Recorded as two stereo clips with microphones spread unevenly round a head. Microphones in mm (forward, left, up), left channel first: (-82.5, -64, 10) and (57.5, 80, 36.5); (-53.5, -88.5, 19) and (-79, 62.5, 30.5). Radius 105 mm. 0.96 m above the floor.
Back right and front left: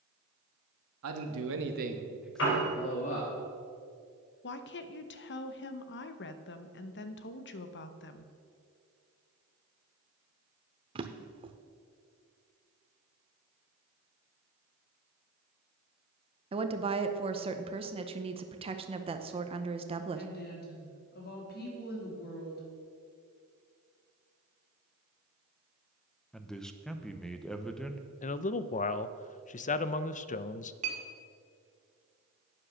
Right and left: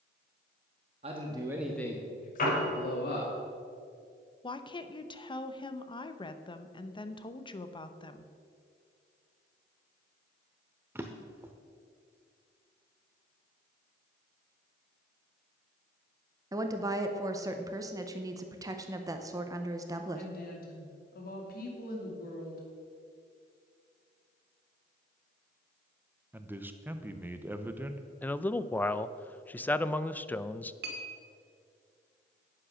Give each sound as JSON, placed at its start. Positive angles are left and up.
{"t": 1.0, "sound": "a man speaking", "azimuth_deg": 40, "distance_m": 1.7}
{"t": 2.4, "sound": "a piano", "azimuth_deg": -105, "distance_m": 5.0}
{"t": 4.4, "sound": "a woman speaking", "azimuth_deg": -135, "distance_m": 0.8}
{"t": 10.9, "sound": "a drawer", "azimuth_deg": 40, "distance_m": 0.6}
{"t": 16.5, "sound": "a woman speaking", "azimuth_deg": 65, "distance_m": 0.8}
{"t": 20.1, "sound": "a woman speaking", "azimuth_deg": -95, "distance_m": 2.5}
{"t": 26.3, "sound": "a man speaking", "azimuth_deg": 165, "distance_m": 0.8}
{"t": 28.2, "sound": "a man speaking", "azimuth_deg": -150, "distance_m": 0.5}
{"t": 30.8, "sound": "a clink", "azimuth_deg": 100, "distance_m": 2.0}